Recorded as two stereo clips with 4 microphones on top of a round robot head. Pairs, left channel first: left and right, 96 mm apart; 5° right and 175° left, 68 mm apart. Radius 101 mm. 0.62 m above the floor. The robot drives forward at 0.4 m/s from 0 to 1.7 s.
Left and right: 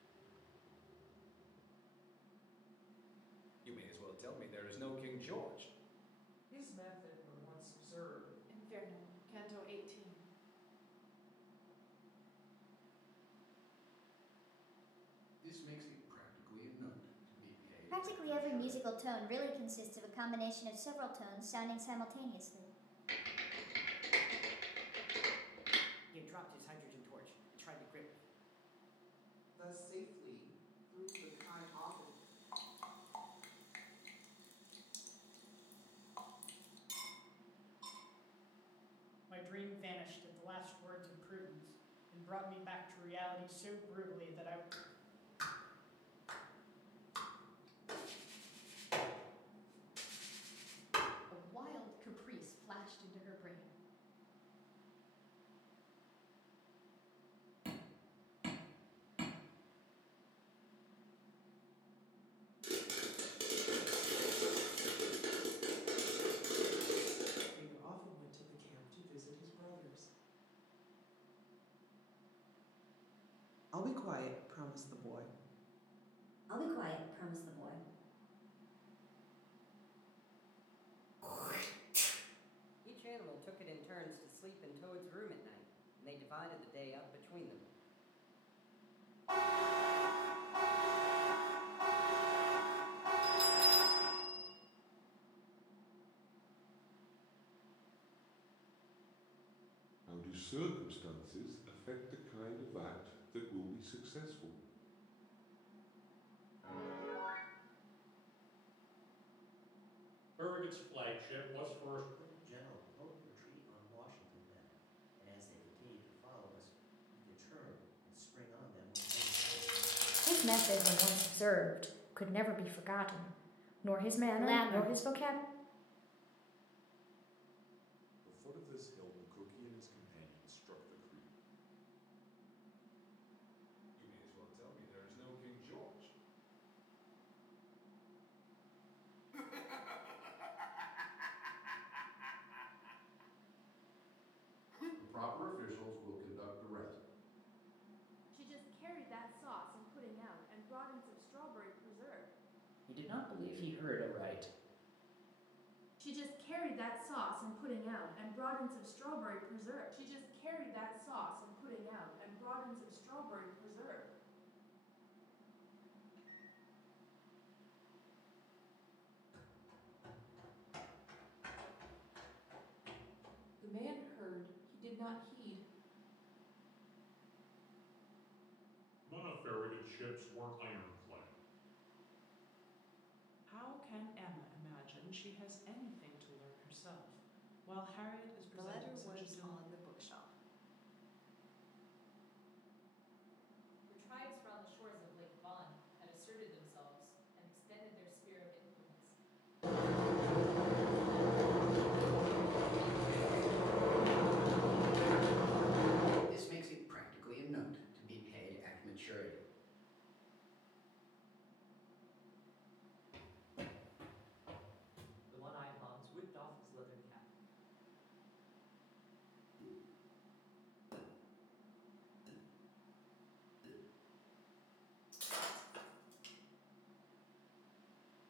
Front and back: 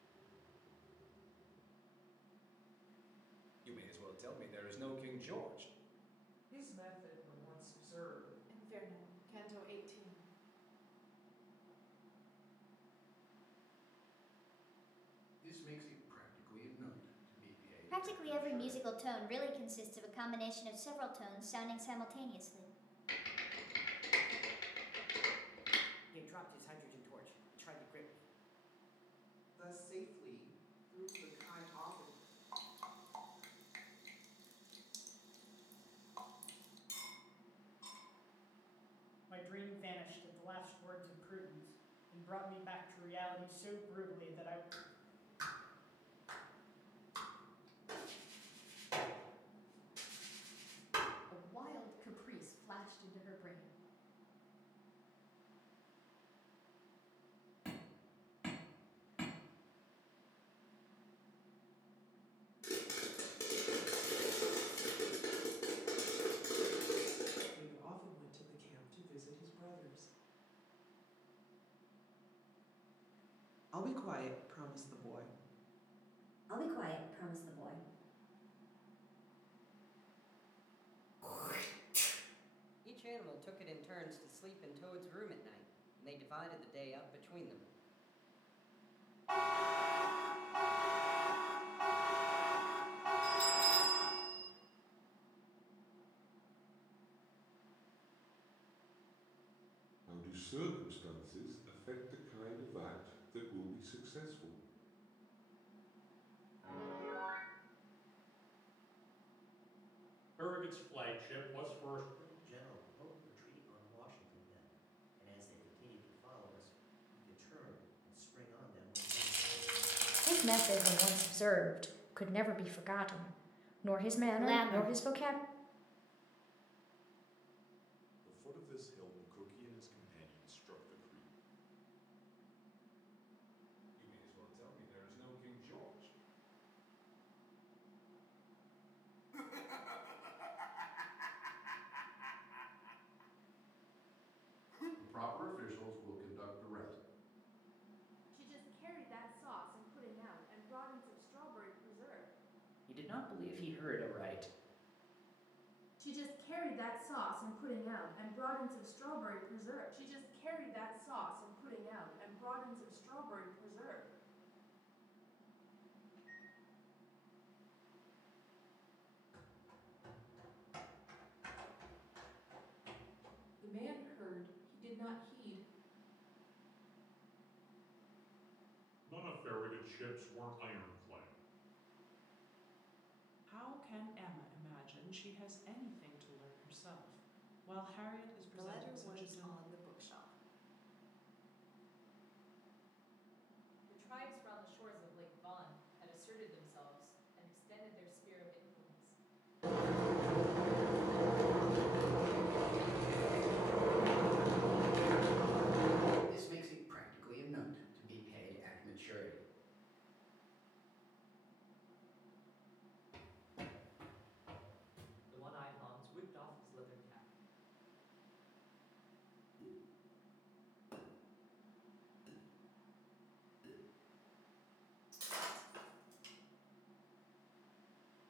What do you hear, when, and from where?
3.6 s a man speaking: 150° left, 0.7 m
6.5 s a woman speaking: 155° left, 1.1 m
8.5 s a woman speaking: 165° right, 1.2 m
15.4 s a man speaking: 60° right, 1.4 m
17.9 s a woman speaking: 85° right, 0.6 m
23.1 s typing on a keyboard: 30° right, 0.5 m
26.1 s a man speaking: 30° right, 0.7 m
29.5 s a woman speaking: 95° right, 1.6 m
31.1 s dripping: 150° left, 0.6 m
36.9 s cutlery clinking: 55° right, 0.9 m
39.3 s a man speaking: 5° left, 0.8 m
44.7 s a clap: straight behind, 1.6 m
51.3 s a woman speaking: 15° left, 0.8 m
57.6 s hammering: 95° right, 1.0 m
62.6 s a pop: 55° right, 0.5 m
67.5 s a woman speaking: 135° right, 1.5 m
73.7 s a woman speaking: 110° right, 0.6 m
76.5 s a woman speaking: 130° right, 1.3 m
81.2 s throat clearing: 45° right, 1.5 m
82.8 s a man speaking: 75° left, 0.6 m
89.3 s a buzzer: 110° right, 1.2 m
93.2 s a bell: 80° right, 1.4 m
100.1 s a man speaking: 165° right, 0.7 m
106.6 s a piano: 145° left, 0.9 m
110.4 s a man speaking: 85° right, 1.4 m
112.1 s a man speaking: 140° right, 1.4 m
119.0 s frying: 130° left, 0.7 m
120.3 s a woman speaking: 55° left, 0.5 m
124.4 s a woman speaking: 125° left, 0.5 m
128.2 s a man speaking: 95° right, 0.7 m
134.0 s a man speaking: 175° left, 1.1 m
139.3 s laughter: 20° left, 0.7 m
145.0 s a man speaking: 90° right, 1.9 m
148.3 s a woman speaking: 150° right, 0.6 m
152.9 s a man speaking: 85° right, 0.8 m
156.0 s a woman speaking: 5° left, 1.1 m
159.9 s a woman speaking: 130° right, 1.3 m
166.2 s a microwave: 90° right, 1.5 m
169.3 s running footsteps: 100° right, 0.8 m; by 173.4 s 155° left, 3.5 m
173.6 s a woman speaking: 125° right, 1.3 m
179.1 s a man speaking: 145° right, 1.6 m
183.5 s a woman speaking: 135° left, 0.9 m
188.6 s a woman speaking: 160° right, 0.7 m
193.9 s a woman speaking: 160° right, 1.8 m
199.6 s boiling: 145° left, 0.9 m
206.3 s a man speaking: 175° left, 1.7 m
213.1 s footsteps: 140° right, 1.1 m; by 215.1 s 170° right, 1.9 m
215.3 s a man speaking: 135° right, 1.4 m
219.6 s a pop: 65° right, 1.3 m
225.1 s breaking glass: 160° left, 1.7 m